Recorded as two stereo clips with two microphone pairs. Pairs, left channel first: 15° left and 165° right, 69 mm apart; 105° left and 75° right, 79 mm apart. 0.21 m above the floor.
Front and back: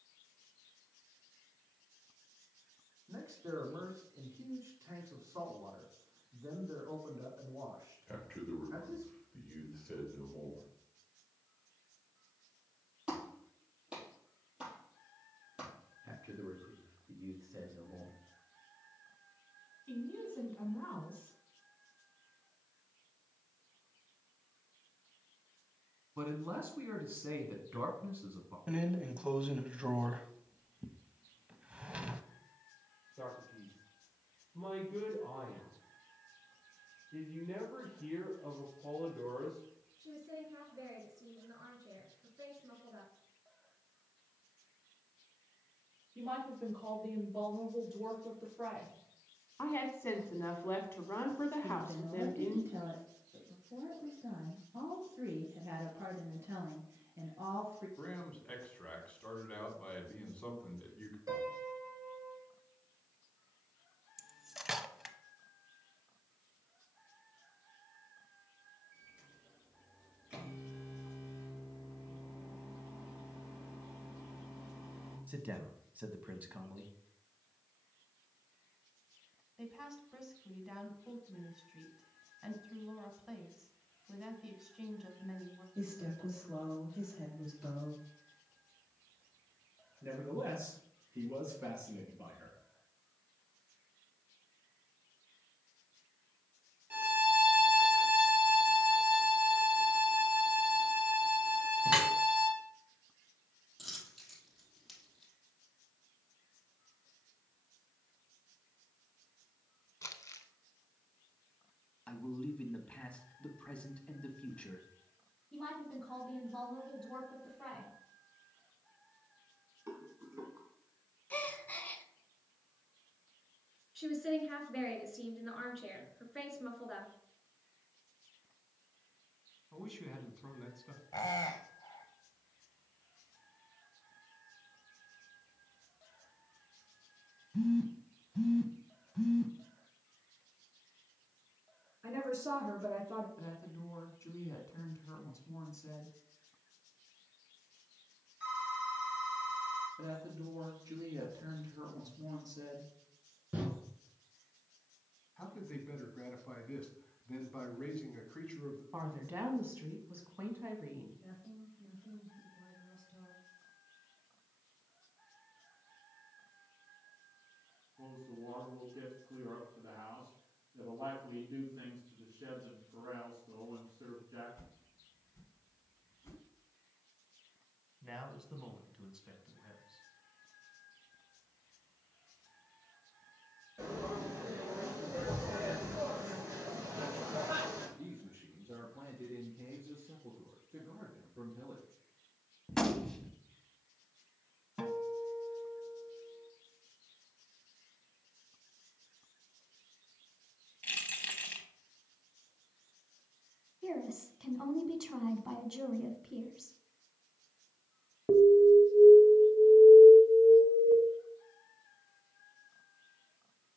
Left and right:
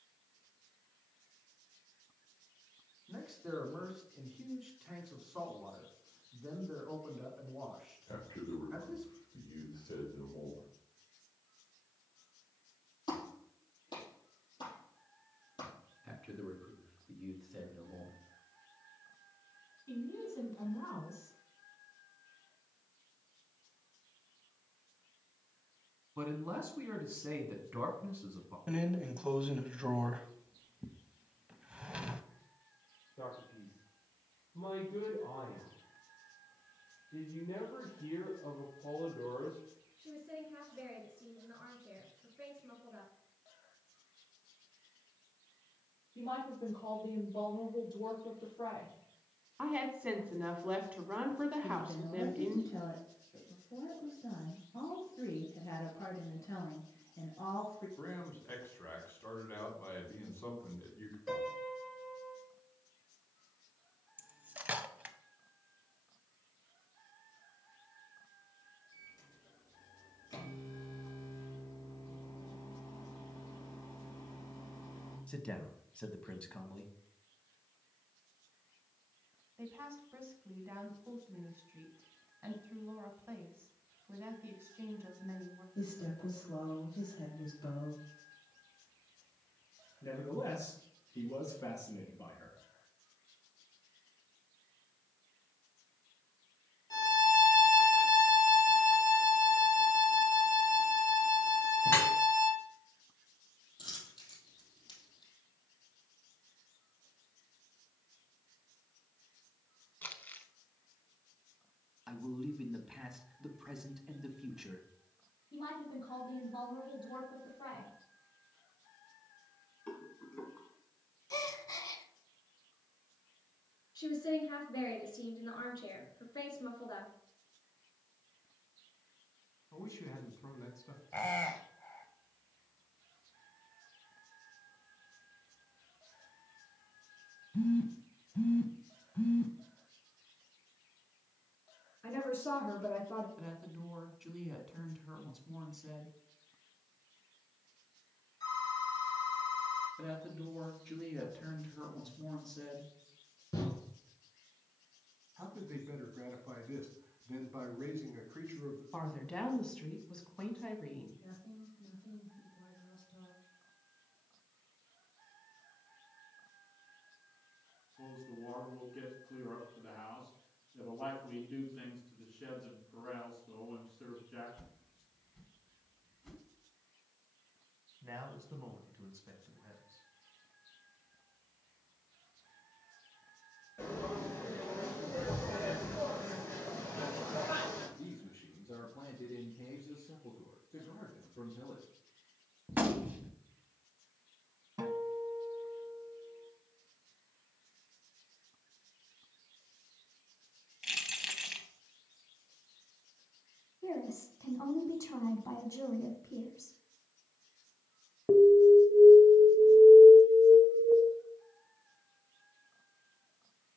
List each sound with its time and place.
3.1 s a man speaking: 160° right, 2 m
8.1 s a man speaking: 105° left, 3.5 m
13.1 s a clap: 120° left, 4.5 m
16.0 s a man speaking: 170° right, 2 m
19.9 s a woman speaking: 70° left, 2 m
26.2 s a man speaking: 120° right, 1.9 m
28.7 s a drawer: 130° right, 0.5 m
33.2 s a man speaking: 110° left, 4 m
40.0 s a woman speaking: 140° right, 2.5 m
46.1 s a woman speaking: 115° left, 4 m
49.6 s a woman speaking: 10° right, 1.3 m
51.6 s a woman speaking: 150° left, 3 m
58.0 s a man speaking: 75° left, 1.7 m
61.3 s a piano: 165° right, 3 m
64.2 s cutlery clinking: 85° right, 0.5 m
68.9 s a microwave: 125° left, 3 m
75.3 s a man speaking: 160° left, 1.1 m
79.6 s a woman speaking: 90° right, 1.4 m
85.8 s a woman speaking: 115° left, 3.5 m
90.0 s a man speaking: 145° left, 4 m
96.9 s a violin: 135° left, 3 m
101.8 s dripping: 130° left, 1.4 m
103.8 s a dropped coin: 105° left, 2 m
110.0 s crumpling: 45° left, 0.6 m
112.1 s a man speaking: straight ahead, 1.1 m
115.5 s a woman speaking: 100° left, 4.5 m
119.9 s a rattle: 170° left, 1.9 m
121.3 s a gasp: 80° left, 0.7 m
124.0 s a woman speaking: 110° left, 2.5 m
129.7 s a man speaking: 105° left, 1.6 m
131.1 s a squeak: 45° left, 1.2 m
137.5 s a phone buzzing: 105° left, 0.9 m
142.0 s a woman speaking: 160° left, 2.5 m
143.4 s a woman speaking: 10° left, 1.5 m
148.4 s a phone ringing: 130° left, 4.5 m
150.0 s a woman speaking: 170° right, 2.5 m
153.5 s a door slam: 135° left, 2 m
155.4 s a man speaking: 45° right, 1.3 m
158.9 s a woman speaking: 175° left, 1.4 m
161.2 s a woman speaking: 100° left, 4 m
168.0 s a man speaking: 170° right, 2.5 m
174.6 s a whoosh: 20° left, 1.3 m
178.0 s a man speaking: 90° right, 1.3 m
183.8 s frying: 160° left, 3 m
188.0 s a man speaking: 145° left, 3 m
192.7 s a gunshot: 50° right, 0.8 m
194.8 s a guitar: 85° right, 1.2 m
200.8 s keys jangling: 5° left, 0.8 m
203.8 s a woman speaking: 120° left, 1.3 m
208.3 s an alarm: 140° right, 0.8 m